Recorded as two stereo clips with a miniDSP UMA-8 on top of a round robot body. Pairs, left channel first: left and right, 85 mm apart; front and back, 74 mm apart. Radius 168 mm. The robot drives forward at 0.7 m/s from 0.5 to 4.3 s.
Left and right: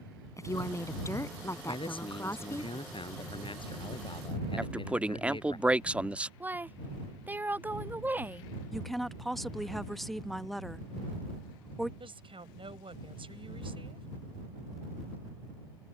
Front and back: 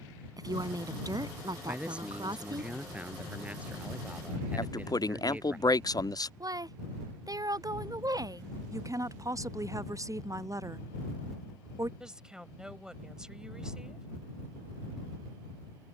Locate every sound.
0.4 s a woman speaking: 145° left; by 2.7 s 150° left
1.7 s a man speaking: 105° left; by 5.6 s 110° left
4.6 s a man speaking: 15° right
6.4 s a woman speaking: 155° right
8.7 s a woman speaking: 175° left
12.0 s a woman speaking: 100° right